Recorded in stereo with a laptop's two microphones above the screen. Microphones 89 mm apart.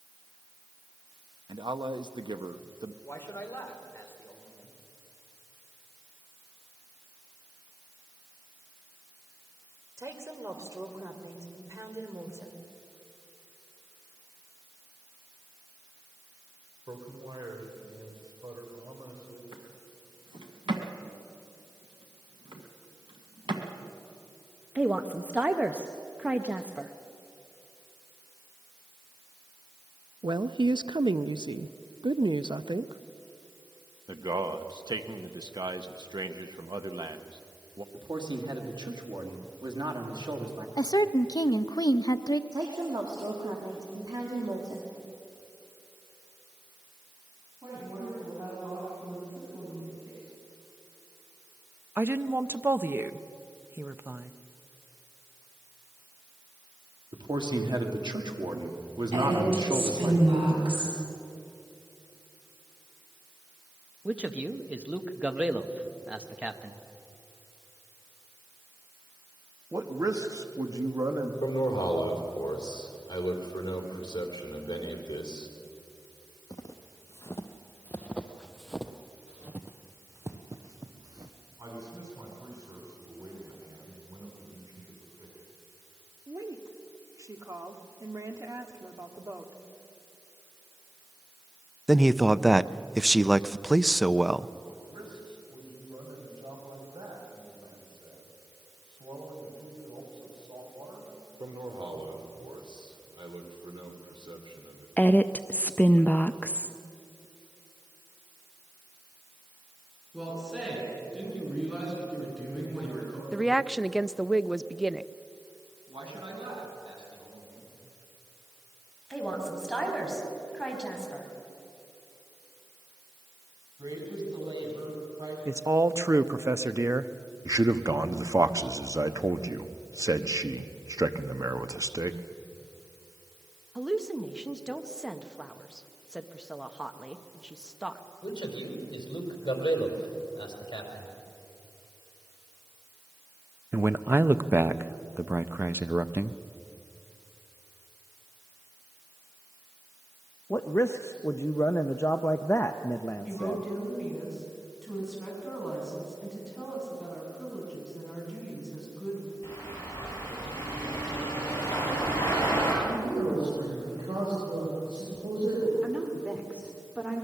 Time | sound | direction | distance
1.5 | a man speaking | 65° right (ahead or behind) | 0.9 m
3.0 | a man speaking | 30° left (ahead or behind) | 3.5 m
10.0 | a woman speaking | 35° right (ahead or behind) | 3 m
16.9 | a man speaking | 55° right (ahead or behind) | 3 m
19.5 | a drawer | 70° right (ahead or behind) | 1.8 m
24.8 | a woman speaking | 15° right (ahead or behind) | 0.9 m
30.2 | a woman speaking | 65° right (ahead or behind) | 0.6 m
34.1 | a man speaking | 55° right (ahead or behind) | 1.2 m
37.9 | a man speaking | 60° right (ahead or behind) | 2.0 m
40.8 | a woman speaking | 50° left (ahead or behind) | 0.6 m
42.5 | a woman speaking | 50° right (ahead or behind) | 2.5 m
47.6 | a woman speaking | 50° right (ahead or behind) | 7.5 m
52.0 | a woman speaking | 25° right (ahead or behind) | 0.8 m
57.1 | a man speaking | 60° right (ahead or behind) | 2.5 m
59.1 | a woman speaking | 85° right | 7.5 m
64.0 | a man speaking | 15° right (ahead or behind) | 1.4 m
69.7 | a man speaking | 45° right (ahead or behind) | 1.7 m
71.4 | a man speaking | 55° left (ahead or behind) | 3.5 m
76.5 | footsteps | 45° left (ahead or behind) | 2 m
81.6 | a man speaking | 50° right (ahead or behind) | 3.5 m
86.3 | a woman speaking | 40° right (ahead or behind) | 2 m
91.9 | a man speaking | 5° right (ahead or behind) | 0.5 m
94.6 | a man speaking | 60° right (ahead or behind) | 5.5 m
101.4 | a man speaking | 60° right (ahead or behind) | 3 m
105.0 | a woman speaking | 20° left (ahead or behind) | 0.5 m
110.1 | a man speaking | 5° right (ahead or behind) | 9.5 m
113.3 | a woman speaking | 5° right (ahead or behind) | 0.5 m
115.9 | a man speaking | 85° right | 7.5 m
119.1 | a woman speaking | 10° left (ahead or behind) | 6 m
123.8 | a woman speaking | 60° right (ahead or behind) | 6 m
125.5 | a man speaking | 35° right (ahead or behind) | 0.8 m
127.5 | a man speaking | 40° right (ahead or behind) | 1.1 m
133.8 | a woman speaking | 10° right (ahead or behind) | 1.4 m
138.2 | a man speaking | 60° left (ahead or behind) | 4.5 m
143.7 | a man speaking | 25° right (ahead or behind) | 0.8 m
150.5 | a man speaking | 30° left (ahead or behind) | 0.7 m
153.2 | a woman speaking | 5° left (ahead or behind) | 9 m
159.4 | a bird | 35° left (ahead or behind) | 8.5 m
162.8 | a man speaking | 80° right | 5.5 m
165.8 | a woman speaking | 15° right (ahead or behind) | 2.5 m